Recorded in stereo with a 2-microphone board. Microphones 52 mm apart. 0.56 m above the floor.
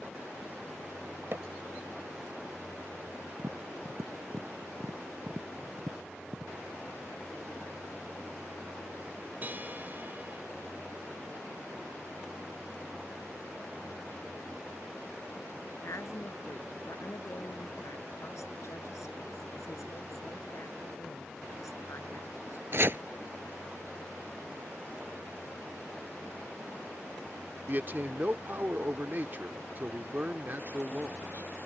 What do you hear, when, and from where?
1.3 s hammering: 55° right (ahead or behind)
3.4 s tapping: 75° right (ahead or behind)
9.4 s a guitar: 35° right (ahead or behind)
15.8 s a woman speaking: 70° left (ahead or behind)
22.7 s chopping: 45° right (ahead or behind)
27.7 s a man speaking: 40° right (ahead or behind)